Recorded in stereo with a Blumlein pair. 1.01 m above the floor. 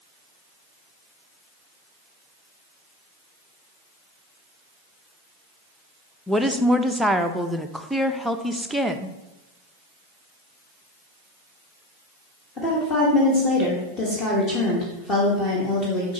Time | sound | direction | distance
6.3 | a woman speaking | straight ahead | 0.5 m
12.6 | a woman speaking | 25° left | 1.5 m